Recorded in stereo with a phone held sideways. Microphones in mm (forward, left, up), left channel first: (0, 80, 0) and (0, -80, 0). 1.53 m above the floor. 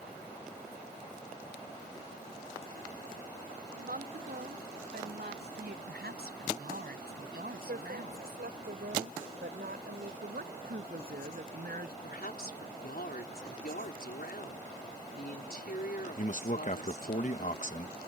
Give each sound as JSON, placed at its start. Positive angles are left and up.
{"t": 3.7, "sound": "a woman speaking", "side_deg": -80}
{"t": 5.9, "sound": "a woman speaking", "side_deg": -80}
{"t": 7.6, "sound": "a woman speaking", "side_deg": -80}
{"t": 10.2, "sound": "a woman speaking", "side_deg": -70}
{"t": 12.0, "sound": "a woman speaking", "side_deg": 75}
{"t": 16.2, "sound": "a man speaking", "side_deg": 55}